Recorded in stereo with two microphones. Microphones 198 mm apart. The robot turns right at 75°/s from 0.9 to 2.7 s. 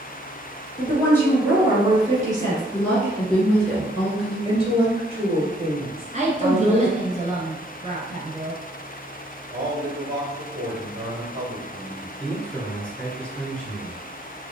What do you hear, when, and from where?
0.8 s a woman speaking: 145° left, 1.8 m; by 2.6 s 85° right, 1.8 m
2.7 s a woman speaking: 5° left (ahead or behind), 1.2 m
4.5 s a woman speaking: 30° right (ahead or behind), 1.8 m
6.1 s a woman speaking: 35° right (ahead or behind), 1.3 m
9.5 s a man speaking: 55° right (ahead or behind), 1.8 m
12.2 s a man speaking: 5° left (ahead or behind), 1.5 m